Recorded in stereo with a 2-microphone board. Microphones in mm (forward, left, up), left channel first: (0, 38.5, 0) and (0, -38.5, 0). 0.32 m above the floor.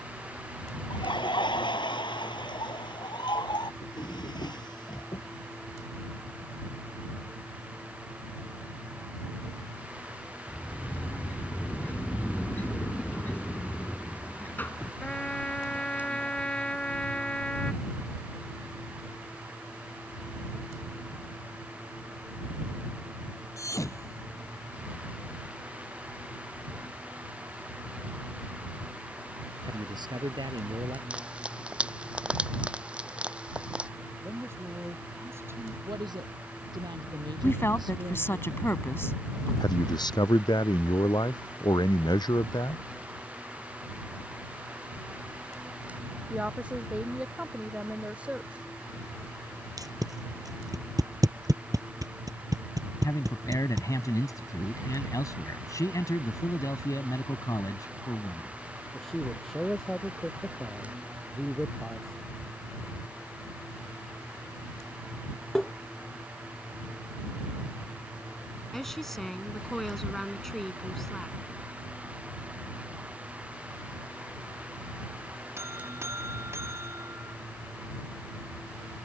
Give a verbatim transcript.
Have you discovered that in your life? When this lawyer asked him what is it demand the major we felt that for such a purpose. Have you discovered that in your life, or any measure of that? The officers bade me accompany them in their search. Having prepared at Hampton Institute and elsewhere, she entered the Philadelphia Medical College for women. If she would show us how to cook the frog, we would pass. As she sang, the coils around the tree grew slack.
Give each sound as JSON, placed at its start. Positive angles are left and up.
{"t": 0.9, "sound": "laughter", "side_deg": 80}
{"t": 3.8, "sound": "a drawer", "side_deg": 70}
{"t": 10.5, "sound": "a sliding door", "side_deg": 25}
{"t": 15.0, "sound": "a trumpet", "side_deg": 10}
{"t": 23.6, "sound": "a thud", "side_deg": 40}
{"t": 29.6, "sound": "a man speaking", "side_deg": -65}
{"t": 31.1, "sound": "frying", "side_deg": -15}
{"t": 34.2, "sound": "a woman speaking", "side_deg": -30}
{"t": 35.8, "sound": "a woman speaking", "side_deg": -65}
{"t": 37.4, "sound": "a woman speaking", "side_deg": 30}
{"t": 39.6, "sound": "a man speaking", "side_deg": 60}
{"t": 46.3, "sound": "a woman speaking", "side_deg": -15}
{"t": 49.8, "sound": "tape being pulled", "side_deg": -50}
{"t": 53.0, "sound": "a man speaking", "side_deg": 45}
{"t": 58.9, "sound": "a man speaking", "side_deg": 5}
{"t": 65.5, "sound": "tapping", "side_deg": 5}
{"t": 68.7, "sound": "a woman speaking", "side_deg": 5}
{"t": 75.6, "sound": "a buzzer", "side_deg": -35}